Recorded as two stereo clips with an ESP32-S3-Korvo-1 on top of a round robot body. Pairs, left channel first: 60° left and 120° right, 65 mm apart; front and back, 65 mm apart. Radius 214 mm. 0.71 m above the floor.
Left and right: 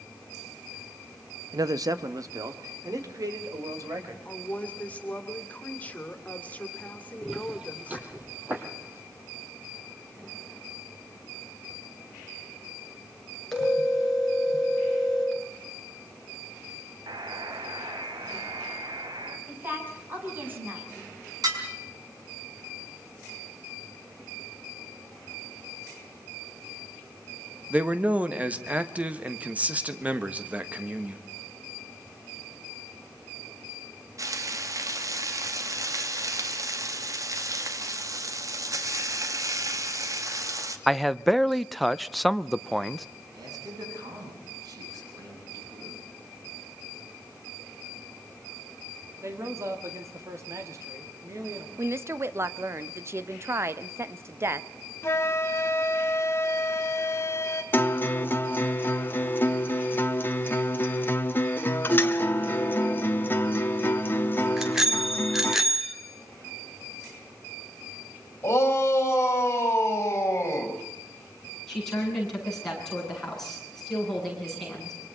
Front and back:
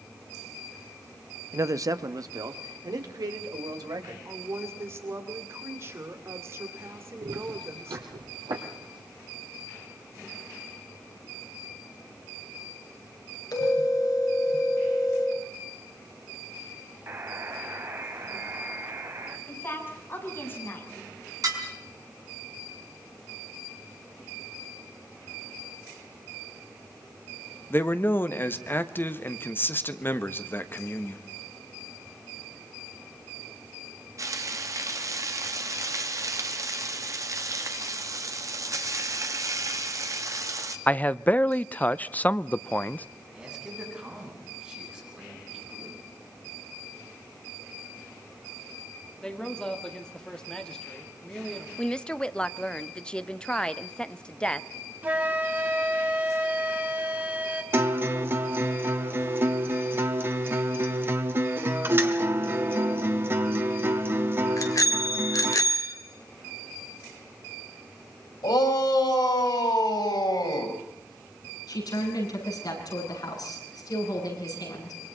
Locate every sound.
1.5 s a man speaking: 140° right, 0.8 m; by 4.2 s 155° right, 4 m
4.2 s a woman speaking: 130° left, 2.5 m
7.2 s footsteps: 155° left, 1.6 m; by 9.0 s 175° right, 2.5 m
13.5 s a phone ringing: 25° right, 7 m
17.1 s a buzzer: 125° right, 1.8 m
19.5 s a woman speaking: 55° right, 6 m
21.4 s dishes clattering: 145° right, 5.5 m
27.7 s a man speaking: 55° right, 1.5 m
34.2 s frying: 150° right, 2 m
40.9 s a man speaking: 30° right, 0.8 m
43.4 s a man speaking: 105° right, 9.5 m
49.2 s a man speaking: 80° right, 2.5 m
51.8 s a woman speaking: 75° right, 1.1 m
55.0 s a flute: 115° left, 1.1 m
57.7 s a guitar: 120° left, 0.8 m
64.6 s a bicycle bell: 35° right, 2 m
68.4 s a shout: 10° left, 6 m
71.7 s a woman speaking: 25° right, 9 m